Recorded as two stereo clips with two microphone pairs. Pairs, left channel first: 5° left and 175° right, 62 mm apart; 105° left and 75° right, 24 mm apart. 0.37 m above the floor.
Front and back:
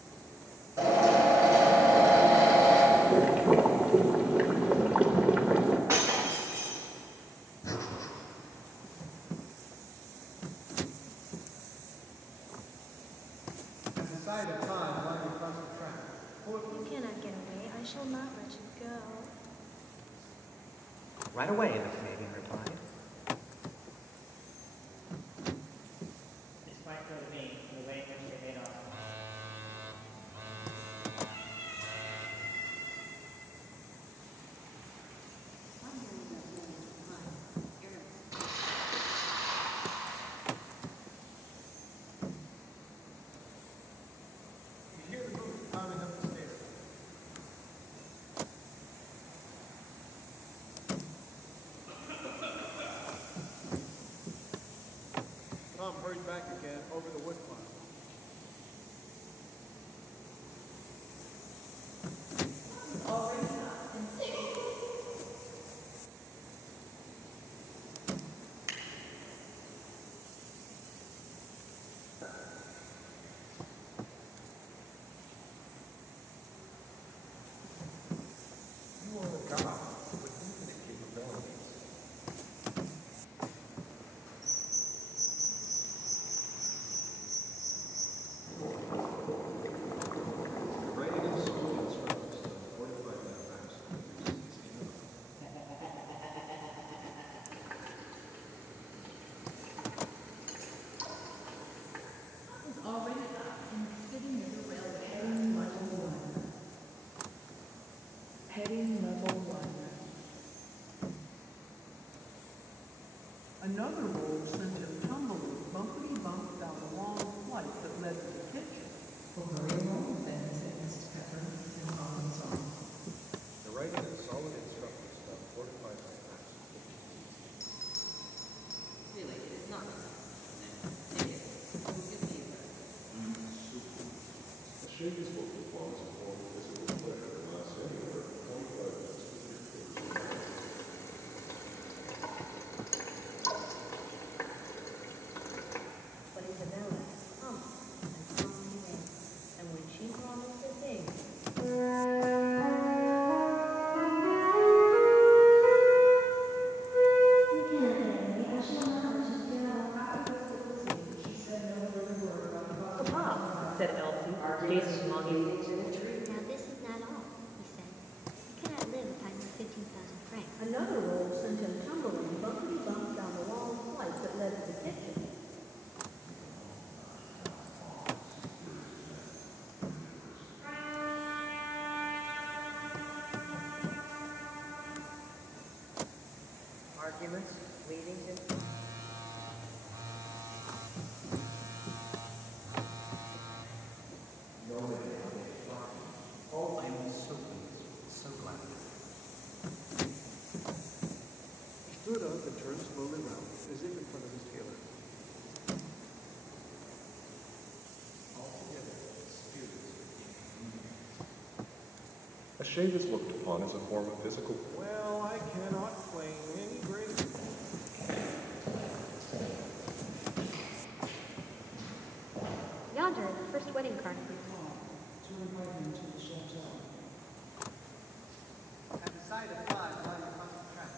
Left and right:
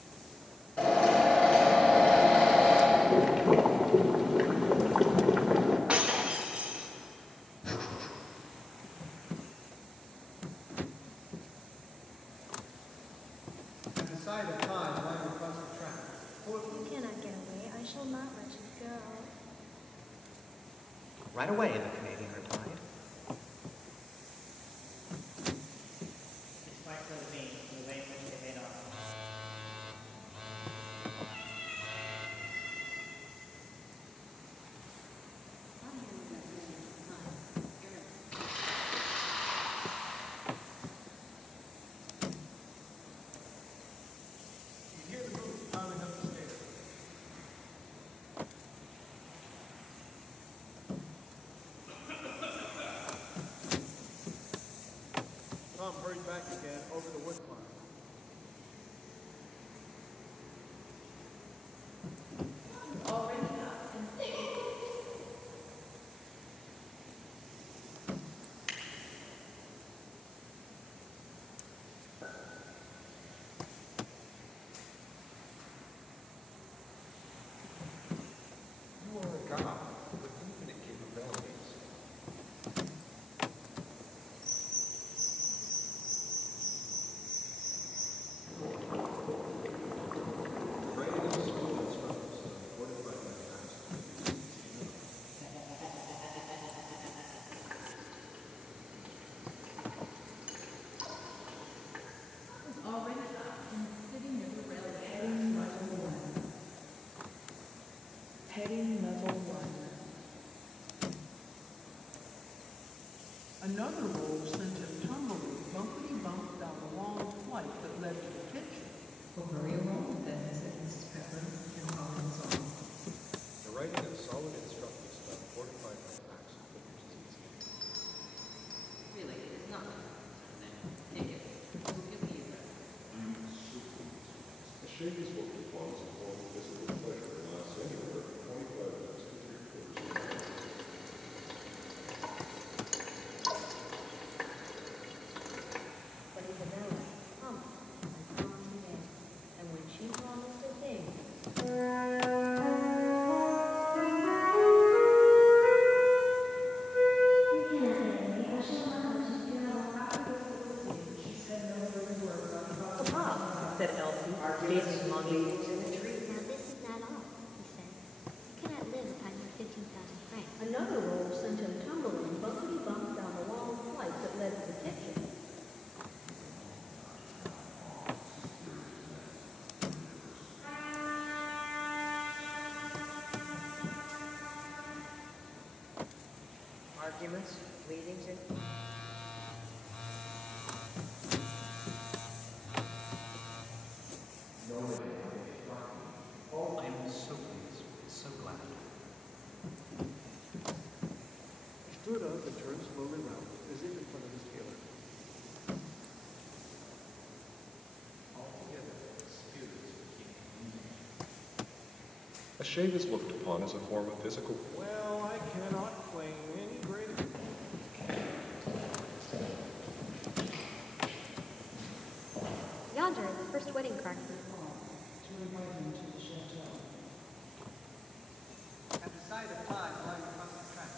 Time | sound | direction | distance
0.8 | a drill | 145° left | 5.5 m
2.9 | boiling | 150° right | 1.1 m
5.9 | breaking glass | 130° right | 1.7 m
7.6 | breathing | 45° left | 2 m
14.0 | a man speaking | straight behind | 2.0 m
16.7 | a woman speaking | 75° right | 1.1 m
21.3 | a man speaking | 25° left | 1.0 m
26.6 | a man speaking | 135° left | 5.5 m
28.8 | a phone buzzing | 145° right | 0.8 m
31.3 | a cat meowing | 55° left | 3 m
35.7 | a woman speaking | 85° left | 3.5 m
38.3 | crumpling | 150° left | 6 m
44.9 | a man speaking | 110° right | 1.9 m
51.9 | a cough | 135° left | 5 m
55.8 | a man speaking | 50° right | 0.8 m
62.7 | a woman speaking | 155° left | 6 m
64.2 | a giggle | 120° left | 6 m
68.7 | scissors | 175° left | 1.9 m
72.2 | a clink | 140° left | 5.5 m
79.0 | a man speaking | 170° left | 1.9 m
84.4 | a bird | 160° left | 4 m
88.5 | boiling | 45° left | 1.8 m
90.8 | a man speaking | 105° left | 4.5 m
95.4 | laughter | 160° left | 5 m
97.5 | a running tap | 110° right | 2 m
102.5 | a woman speaking | 105° left | 4 m
105.0 | a woman speaking | 135° left | 5 m
108.5 | a woman speaking | 125° right | 1.2 m
113.6 | a woman speaking | 135° right | 1.9 m
119.4 | a woman speaking | straight behind | 5 m
123.6 | a man speaking | 160° left | 1.3 m
127.6 | a bell | 45° left | 2.5 m
129.0 | a man speaking | 85° left | 3.5 m
133.1 | a man speaking | 170° right | 4 m
134.8 | a man speaking | 165° left | 5.5 m
140.0 | a running tap | 20° left | 1.0 m
146.3 | a woman speaking | 60° right | 1.5 m
151.6 | a flute | 160° left | 5 m
157.5 | a woman speaking | 160° left | 5.5 m
159.9 | a woman speaking | 175° right | 5.5 m
163.0 | a woman speaking | 150° right | 1.1 m
164.4 | a man speaking | 175° left | 6 m
166.3 | a woman speaking | 110° left | 0.9 m
170.6 | a woman speaking | 175° left | 1.4 m
176.2 | a man speaking | 135° left | 5.5 m
180.6 | a trumpet | 125° left | 6 m
187.0 | a man speaking | 155° right | 1.3 m
188.5 | a phone buzzing | 160° left | 1.1 m
194.6 | a man speaking | 150° left | 5 m
196.8 | a man speaking | 160° right | 2 m
201.9 | a man speaking | 45° right | 1.0 m
208.3 | a man speaking | 165° right | 4 m
212.6 | a man speaking | 150° right | 1.0 m
214.7 | a man speaking | 150° right | 0.9 m
217.3 | footsteps | 145° left | 6.5 m
222.9 | a woman speaking | 145° left | 0.9 m
224.3 | a woman speaking | 140° left | 5.5 m
229.0 | a man speaking | 135° right | 2.5 m